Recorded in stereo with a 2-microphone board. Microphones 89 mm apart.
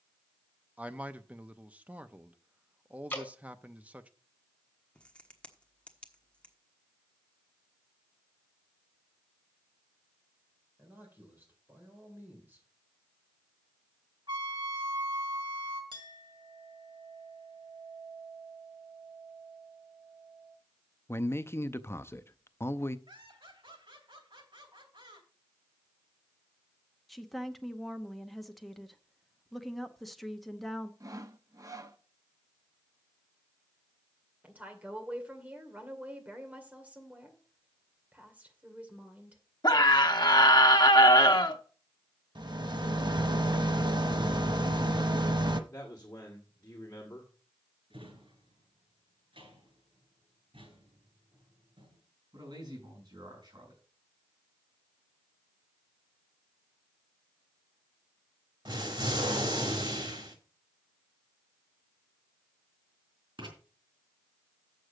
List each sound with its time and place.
0.8 s a man speaking: 15° right (ahead or behind), 0.6 m
3.1 s dripping: 20° left (ahead or behind), 2.5 m
5.0 s a crack: 15° left (ahead or behind), 1.2 m
10.8 s a man speaking: 20° right (ahead or behind), 3.5 m
14.3 s a trumpet: 60° right (ahead or behind), 1.4 m
15.9 s a clink: 60° right (ahead or behind), 2 m
21.1 s a man speaking: 30° left (ahead or behind), 0.5 m
23.1 s laughter: 75° right (ahead or behind), 2.5 m
27.1 s a woman speaking: centre (ahead or behind), 0.8 m
31.0 s sawing: 40° right (ahead or behind), 0.8 m
34.4 s a woman speaking: 15° right (ahead or behind), 2 m
39.6 s a scream: 50° left (ahead or behind), 0.9 m
42.4 s a rattle: 55° right (ahead or behind), 0.9 m
45.7 s a man speaking: 25° left (ahead or behind), 1.9 m
47.9 s a drawer: 80° right, 4 m
52.3 s a man speaking: 55° right (ahead or behind), 6 m
58.6 s an explosion: 65° right (ahead or behind), 2.0 m
63.4 s writing: 65° right (ahead or behind), 4 m